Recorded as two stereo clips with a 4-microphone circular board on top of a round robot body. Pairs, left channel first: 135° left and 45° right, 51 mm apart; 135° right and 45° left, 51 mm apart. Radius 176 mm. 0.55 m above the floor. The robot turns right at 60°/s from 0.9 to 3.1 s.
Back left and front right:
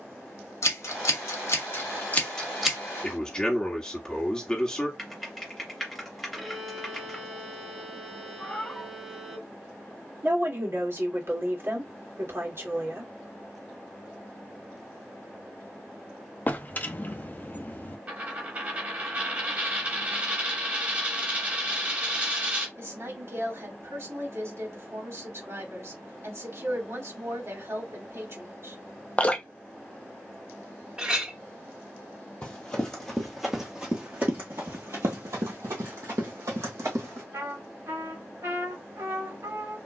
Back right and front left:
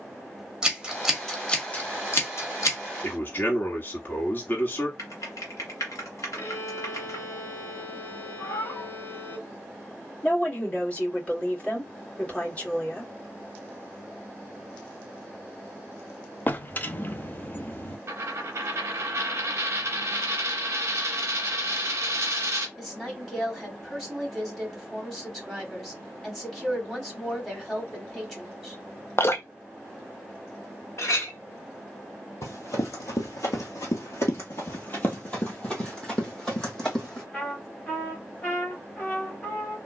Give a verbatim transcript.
It was generally supposed that a certain No one who knows you would believe them, replied Julia. Miss Nightingale had personally visited the former subscribers and secured once more their help and patronage.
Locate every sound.
0.6 s scissors: 120° left, 1.5 m; by 2.8 s 125° right, 1.5 m
3.0 s a man speaking: 165° right, 1.6 m; by 4.9 s 160° right, 1.6 m
5.0 s typing on a keyboard: 140° right, 0.5 m
6.3 s a violin: 130° right, 1.6 m
8.4 s a cat meowing: 155° right, 1.0 m
10.2 s a woman speaking: 70° right, 2.5 m
16.5 s a drawer: straight behind, 0.7 m
18.1 s a dropped coin: 10° left, 0.6 m
22.8 s a woman speaking: 50° right, 2.5 m
29.2 s dripping: 165° right, 0.7 m
31.0 s a clink: 120° right, 1.2 m
32.4 s running footsteps: 160° right, 1.3 m; by 37.2 s 50° right, 2 m
37.3 s a trumpet: 65° right, 2 m